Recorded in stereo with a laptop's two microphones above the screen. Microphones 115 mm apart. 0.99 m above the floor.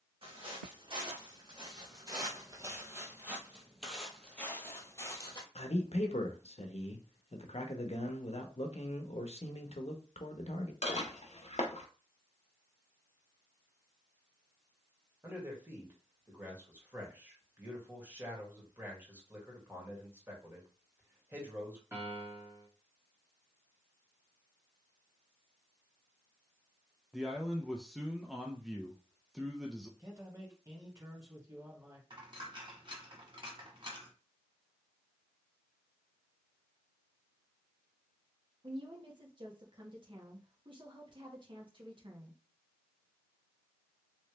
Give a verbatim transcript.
"I need paper," said he, at the crack of the gun, without looking or seeming to look toward the target. Under their feet, the grass was fresh. Beautiful shadows of branches flickered upon it and speckled it. Hedgerows The island was soon on view through the des- Can't I make any terms with you on my... When you and Missus Joseph come to town, we shall hope to have a chance to return.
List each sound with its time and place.
0.2 s footsteps: 50° right (ahead or behind), 2.5 m; by 5.5 s 35° left (ahead or behind), 1.3 m
5.5 s a man speaking: 65° left (ahead or behind), 0.9 m
10.8 s dishes clattering: 75° left (ahead or behind), 0.7 m
15.2 s a man speaking: 15° right (ahead or behind), 2.0 m
21.9 s a piano: 20° right (ahead or behind), 2.0 m
27.1 s a man speaking: 5° right (ahead or behind), 0.6 m
30.0 s a man speaking: 30° right (ahead or behind), 2 m
32.1 s a dropped coin: 45° right (ahead or behind), 1.1 m
38.6 s a woman speaking: 45° right (ahead or behind), 1.3 m